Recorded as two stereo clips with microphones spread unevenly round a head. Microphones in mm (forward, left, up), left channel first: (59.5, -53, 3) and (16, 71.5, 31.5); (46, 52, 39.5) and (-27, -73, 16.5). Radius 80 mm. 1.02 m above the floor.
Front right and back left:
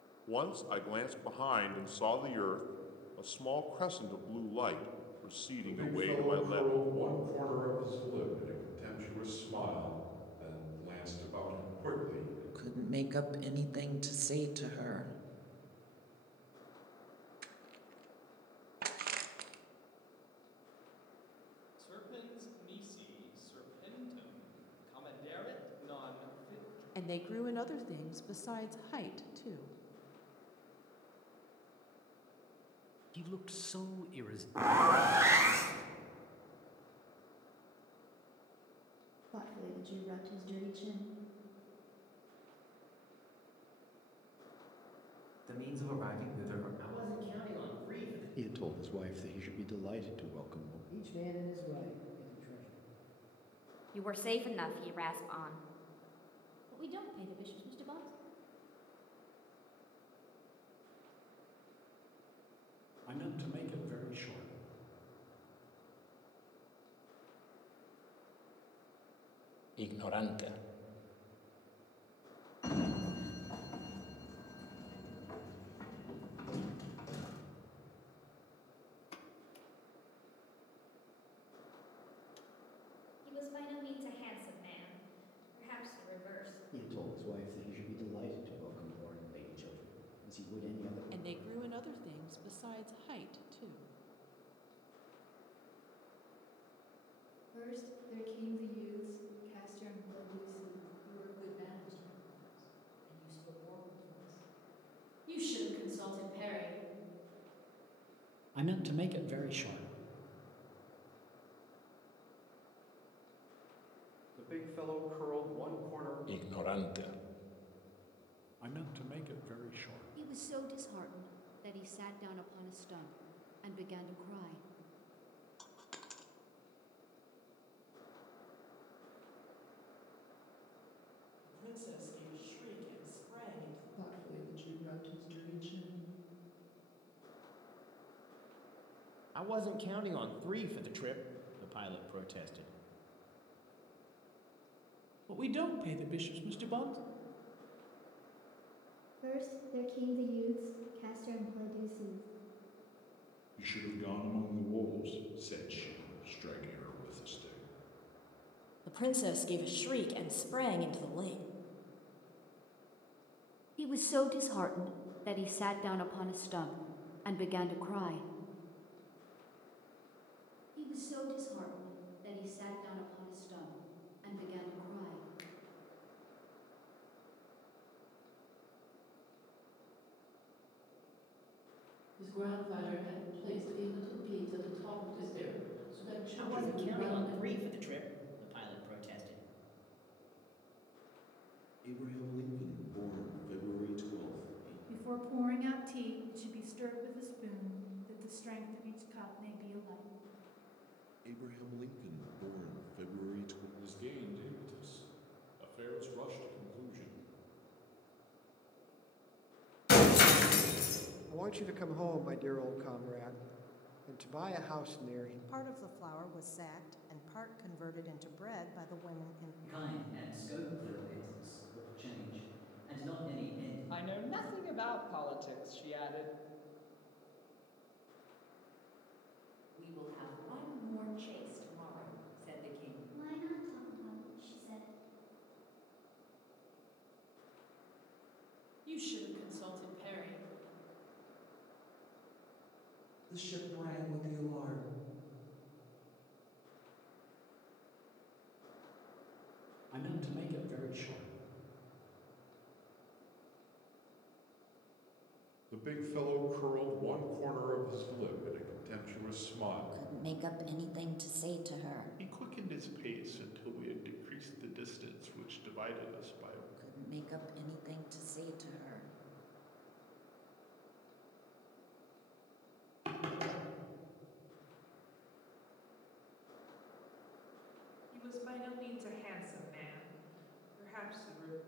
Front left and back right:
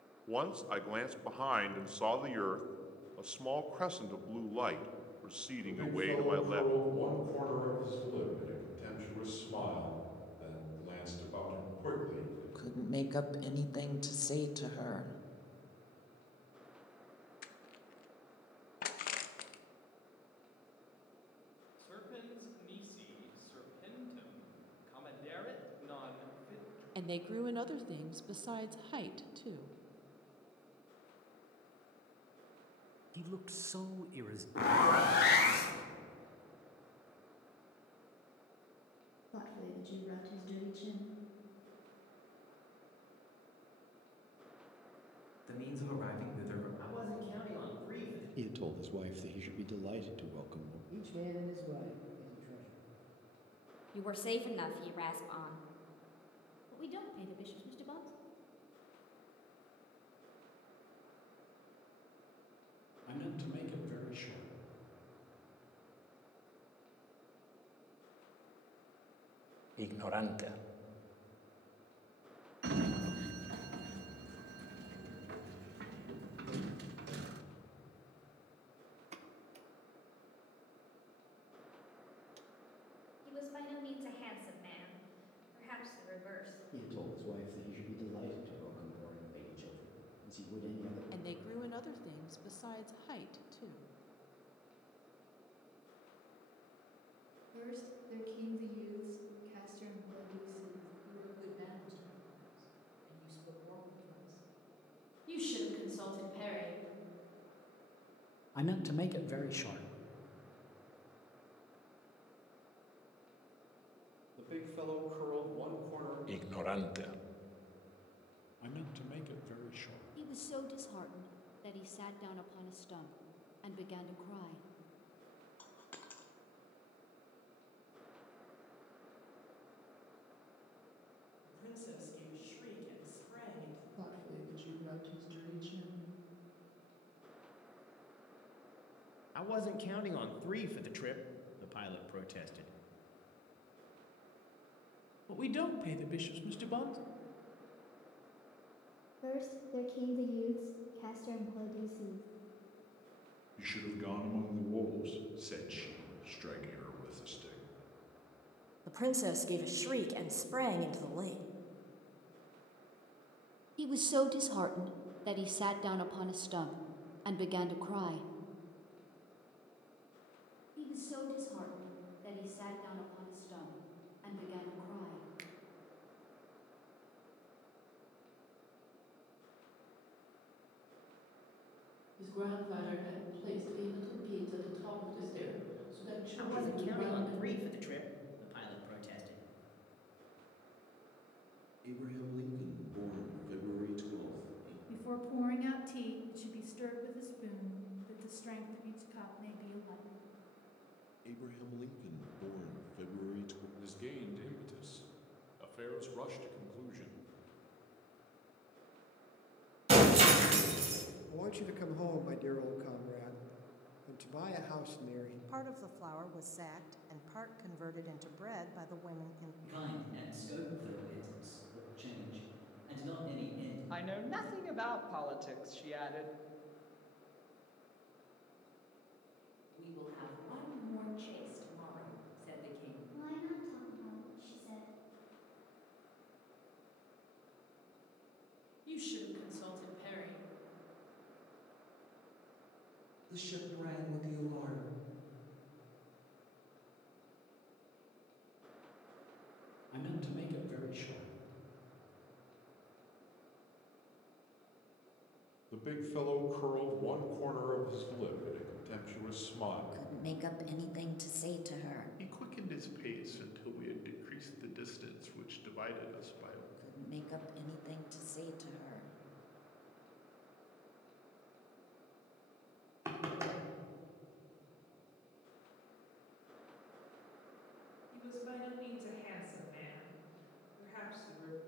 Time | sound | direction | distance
0.3 | a man speaking | 45° right | 0.7 m
5.6 | a man speaking | 105° left | 4 m
12.6 | a woman speaking | 125° left | 0.7 m
17.4 | crushing | 95° left | 0.6 m
21.8 | a man speaking | 25° right | 2 m
26.9 | a woman speaking | 105° right | 0.5 m
33.1 | a man speaking | 120° right | 0.5 m
34.5 | a zipper | 45° left | 1.3 m
39.3 | a woman speaking | 50° left | 1.4 m
45.5 | a man speaking | 50° left | 2.5 m
46.8 | a man speaking | 135° left | 2 m
48.4 | a man speaking | 155° right | 0.7 m
50.9 | a man speaking | 85° right | 1.1 m
53.9 | a woman speaking | 5° left | 1.1 m
56.7 | a woman speaking | 70° left | 0.8 m
63.1 | a man speaking | 35° left | 2.5 m
69.8 | a man speaking | 65° right | 0.7 m
72.6 | a sliding door | 145° right | 0.6 m
79.1 | a pop | 95° right | 0.8 m
83.2 | a woman speaking | 25° right | 3.5 m
86.7 | a man speaking | 15° right | 1.7 m
91.1 | a woman speaking | 110° left | 0.6 m
97.5 | a woman speaking | 110° right | 2.5 m
101.0 | a woman speaking | 115° right | 4.5 m
105.3 | a woman speaking | 145° left | 3 m
108.5 | a man speaking | 130° left | 0.8 m
114.4 | a man speaking | 165° right | 1.8 m
116.3 | a man speaking | 40° right | 0.8 m
118.6 | a man speaking | 30° left | 0.9 m
120.2 | a woman speaking | 110° left | 0.6 m
125.6 | a dropped coin | 50° left | 0.6 m
131.4 | a woman speaking | 60° left | 4 m
134.0 | a woman speaking | 65° right | 1.6 m
139.3 | a man speaking | 55° left | 0.7 m
145.3 | a woman speaking | 75° left | 0.9 m
149.2 | a woman speaking | 130° left | 0.7 m
153.6 | a man speaking | 40° right | 2 m
158.9 | a woman speaking | 70° right | 0.9 m
163.8 | a woman speaking | 125° right | 0.7 m
170.8 | a woman speaking | 135° left | 2 m
175.4 | a finger snap | 120° right | 0.8 m
182.2 | a woman speaking | 170° left | 4 m
186.4 | a man speaking | 70° left | 2.0 m
191.8 | a man speaking | 110° right | 2 m
194.9 | a woman speaking | 95° left | 1.7 m
201.2 | a man speaking | 100° left | 0.7 m
203.8 | a man speaking | 155° left | 1.1 m
209.9 | breaking glass | 70° right | 1.8 m
211.3 | a man speaking | 25° left | 0.9 m
215.5 | a woman speaking | 80° right | 0.6 m
219.6 | a man speaking | 160° right | 2 m
223.9 | a woman speaking | 40° right | 1.4 m
229.7 | a woman speaking | 80° left | 3.5 m
233.1 | a woman speaking | 120° left | 2.5 m
238.9 | a woman speaking | 65° left | 2 m
243.3 | a woman speaking | 140° right | 3.5 m
249.9 | a man speaking | 40° left | 3 m
255.7 | a man speaking | 110° left | 1.4 m
259.9 | a woman speaking | 60° left | 1.0 m
262.2 | a man speaking | 75° left | 1.1 m
266.8 | a woman speaking | 105° left | 1.0 m
273.1 | knocking | 165° left | 1.5 m
278.1 | a woman speaking | 25° left | 3 m